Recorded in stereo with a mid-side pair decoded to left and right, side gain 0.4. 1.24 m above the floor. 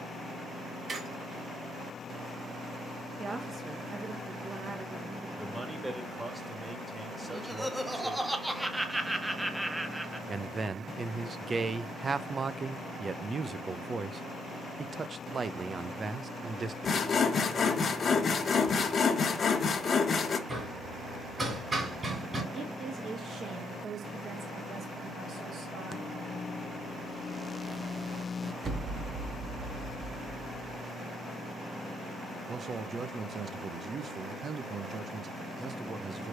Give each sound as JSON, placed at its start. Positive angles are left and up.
{"t": 0.9, "sound": "a squeak", "azimuth_deg": -50, "distance_m": 2.5}
{"t": 3.2, "sound": "a woman speaking", "azimuth_deg": -50, "distance_m": 2.0}
{"t": 5.4, "sound": "a man speaking", "azimuth_deg": -20, "distance_m": 2.0}
{"t": 7.2, "sound": "laughter", "azimuth_deg": -15, "distance_m": 1.4}
{"t": 10.3, "sound": "a man speaking", "azimuth_deg": -40, "distance_m": 0.6}
{"t": 16.8, "sound": "sawing", "azimuth_deg": 50, "distance_m": 1.3}
{"t": 20.5, "sound": "hammering", "azimuth_deg": -35, "distance_m": 3.5}
{"t": 22.5, "sound": "a woman speaking", "azimuth_deg": -55, "distance_m": 3.0}
{"t": 25.9, "sound": "a microwave", "azimuth_deg": 25, "distance_m": 0.7}
{"t": 28.6, "sound": "an explosion", "azimuth_deg": -50, "distance_m": 3.0}
{"t": 32.5, "sound": "a man speaking", "azimuth_deg": -50, "distance_m": 0.8}